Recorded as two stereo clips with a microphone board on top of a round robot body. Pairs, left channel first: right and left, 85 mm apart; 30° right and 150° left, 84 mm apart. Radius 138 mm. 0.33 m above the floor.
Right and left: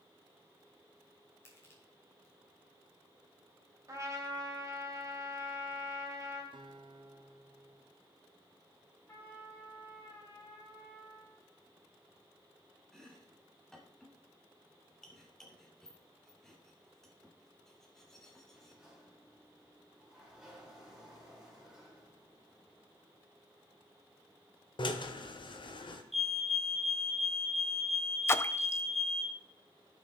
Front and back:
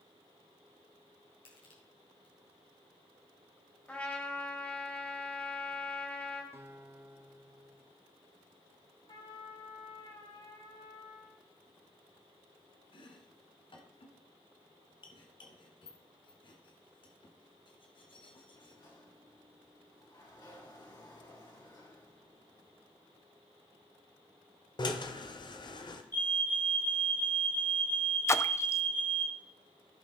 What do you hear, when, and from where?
1.4 s crushing: 30° right, 3 m
3.9 s a trumpet: 40° left, 2.5 m
6.5 s a guitar: 90° left, 1.1 m
9.1 s a trumpet: 40° right, 4 m
12.9 s chopping: 5° right, 1.4 m
18.5 s a sliding door: 5° left, 4.5 m
24.8 s a drill: 60° right, 0.9 m
26.1 s a fire alarm: 5° left, 2 m
28.3 s a splash: 55° right, 0.6 m